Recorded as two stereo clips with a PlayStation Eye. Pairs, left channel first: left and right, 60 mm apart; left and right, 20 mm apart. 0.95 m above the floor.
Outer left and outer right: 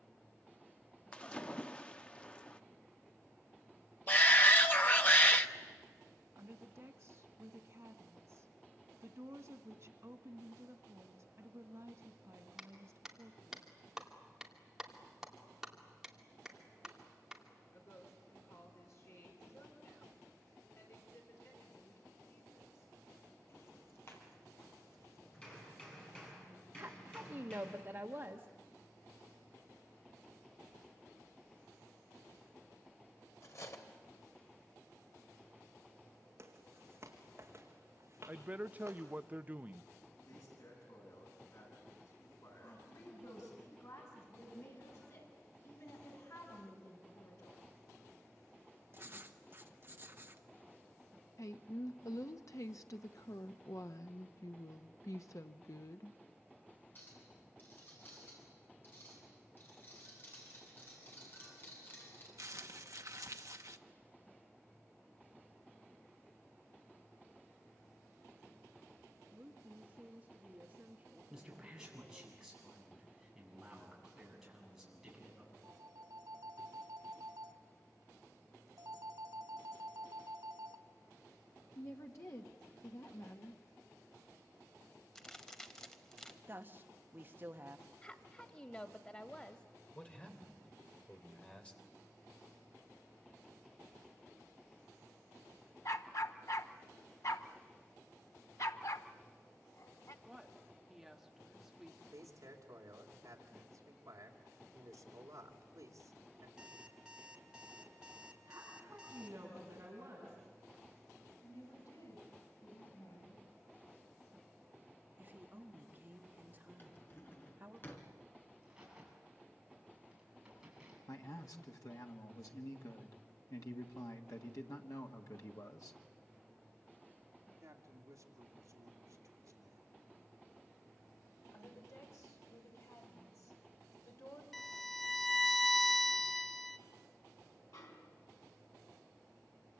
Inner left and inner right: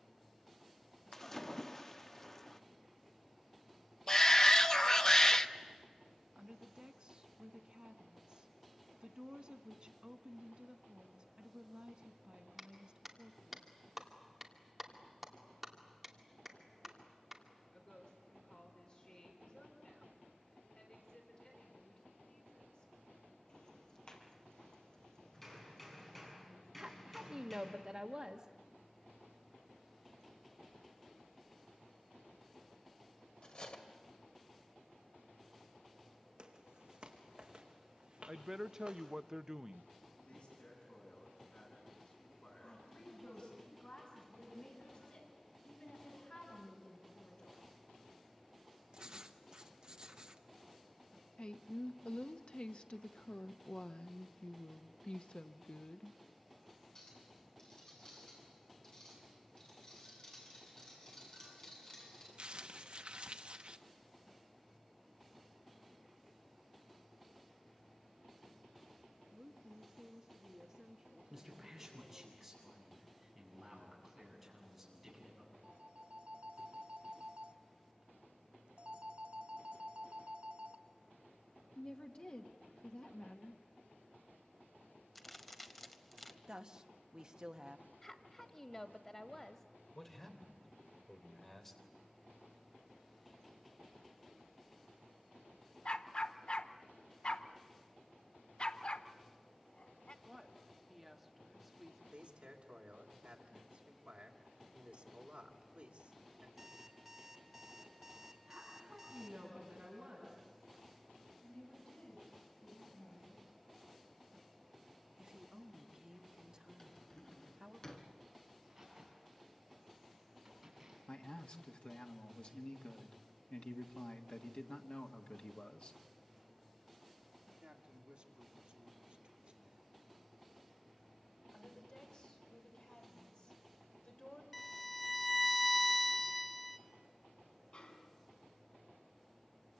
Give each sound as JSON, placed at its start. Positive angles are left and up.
{"t": 1.1, "sound": "a splash", "side_deg": 20, "distance_m": 0.7}
{"t": 4.1, "sound": "a shout", "side_deg": 30, "distance_m": 0.9}
{"t": 6.3, "sound": "a woman speaking", "side_deg": -55, "distance_m": 1.8}
{"t": 12.6, "sound": "a clap", "side_deg": -5, "distance_m": 2.5}
{"t": 17.7, "sound": "a woman speaking", "side_deg": 55, "distance_m": 4.0}
{"t": 23.5, "sound": "ticking", "side_deg": 45, "distance_m": 4.0}
{"t": 25.3, "sound": "hammering", "side_deg": 20, "distance_m": 7.5}
{"t": 26.8, "sound": "a woman speaking", "side_deg": -50, "distance_m": 1.1}
{"t": 33.4, "sound": "cutlery clinking", "side_deg": 60, "distance_m": 2.0}
{"t": 36.4, "sound": "footsteps", "side_deg": -45, "distance_m": 2.5}
{"t": 38.3, "sound": "a man speaking", "side_deg": -25, "distance_m": 0.7}
{"t": 40.2, "sound": "a man speaking", "side_deg": 75, "distance_m": 10.0}
{"t": 42.6, "sound": "a woman speaking", "side_deg": 70, "distance_m": 7.0}
{"t": 48.9, "sound": "writing", "side_deg": -40, "distance_m": 1.2}
{"t": 51.4, "sound": "a woman speaking", "side_deg": 65, "distance_m": 0.8}
{"t": 57.0, "sound": "a clink", "side_deg": 40, "distance_m": 7.5}
{"t": 62.4, "sound": "crumpling", "side_deg": -60, "distance_m": 1.0}
{"t": 69.3, "sound": "a woman speaking", "side_deg": -35, "distance_m": 1.3}
{"t": 71.3, "sound": "a man speaking", "side_deg": -5, "distance_m": 8.5}
{"t": 75.6, "sound": "a phone ringing", "side_deg": -80, "distance_m": 1.9}
{"t": 81.8, "sound": "a woman speaking", "side_deg": 65, "distance_m": 1.5}
{"t": 85.2, "sound": "a crack", "side_deg": 10, "distance_m": 1.2}
{"t": 86.5, "sound": "a woman speaking", "side_deg": -35, "distance_m": 1.3}
{"t": 88.0, "sound": "a woman speaking", "side_deg": 25, "distance_m": 1.3}
{"t": 90.0, "sound": "a man speaking", "side_deg": 20, "distance_m": 3.0}
{"t": 95.8, "sound": "a dog barking", "side_deg": 65, "distance_m": 0.9}
{"t": 100.2, "sound": "a woman speaking", "side_deg": -5, "distance_m": 1.9}
{"t": 102.1, "sound": "a man speaking", "side_deg": -70, "distance_m": 3.0}
{"t": 106.6, "sound": "an alarm clock", "side_deg": -10, "distance_m": 2.5}
{"t": 108.5, "sound": "a woman speaking", "side_deg": -40, "distance_m": 7.5}
{"t": 111.4, "sound": "a woman speaking", "side_deg": 70, "distance_m": 6.5}
{"t": 115.2, "sound": "a woman speaking", "side_deg": -35, "distance_m": 1.5}
{"t": 116.8, "sound": "a drawer", "side_deg": 40, "distance_m": 3.0}
{"t": 118.5, "sound": "a crack", "side_deg": -10, "distance_m": 8.0}
{"t": 121.1, "sound": "a man speaking", "side_deg": 70, "distance_m": 1.6}
{"t": 127.6, "sound": "a man speaking", "side_deg": -65, "distance_m": 2.5}
{"t": 131.5, "sound": "a woman speaking", "side_deg": 60, "distance_m": 4.5}
{"t": 134.5, "sound": "a violin", "side_deg": 0, "distance_m": 0.9}
{"t": 137.7, "sound": "a snare drum", "side_deg": 65, "distance_m": 3.5}